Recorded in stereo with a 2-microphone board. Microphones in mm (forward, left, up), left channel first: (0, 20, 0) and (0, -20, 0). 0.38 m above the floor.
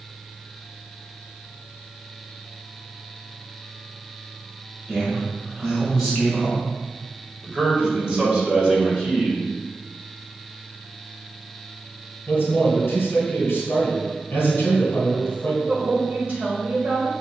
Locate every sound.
4.9 s a man speaking: 5° right (ahead or behind), 1.5 m
7.4 s a man speaking: 15° right (ahead or behind), 2.0 m
12.3 s a man speaking: 65° left (ahead or behind), 1.8 m
15.7 s a woman speaking: 40° right (ahead or behind), 1.6 m